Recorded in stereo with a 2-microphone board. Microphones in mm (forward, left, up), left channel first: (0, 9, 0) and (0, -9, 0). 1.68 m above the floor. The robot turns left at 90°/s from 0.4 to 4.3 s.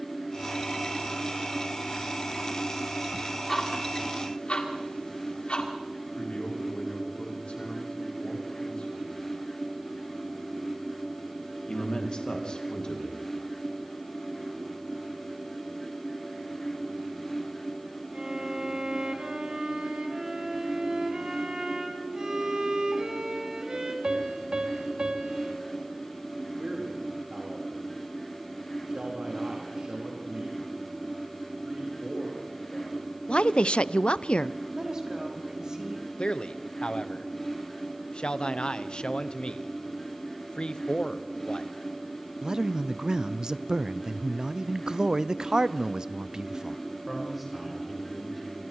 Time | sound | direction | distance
3.5 | ticking | 20° left (ahead or behind) | 3 m
6.2 | a man speaking | 85° left | 5.5 m
11.7 | a man speaking | 50° left (ahead or behind) | 2.5 m
18.1 | a violin | 50° right (ahead or behind) | 3.5 m
24.0 | a piano | 55° right (ahead or behind) | 3 m
26.6 | a man speaking | 70° right (ahead or behind) | 4 m
33.3 | a woman speaking | 80° left | 0.5 m
34.7 | a woman speaking | 40° right (ahead or behind) | 4 m
36.2 | a man speaking | 60° left (ahead or behind) | 1.1 m
42.4 | a man speaking | 45° right (ahead or behind) | 0.6 m
47.1 | a man speaking | 5° right (ahead or behind) | 7 m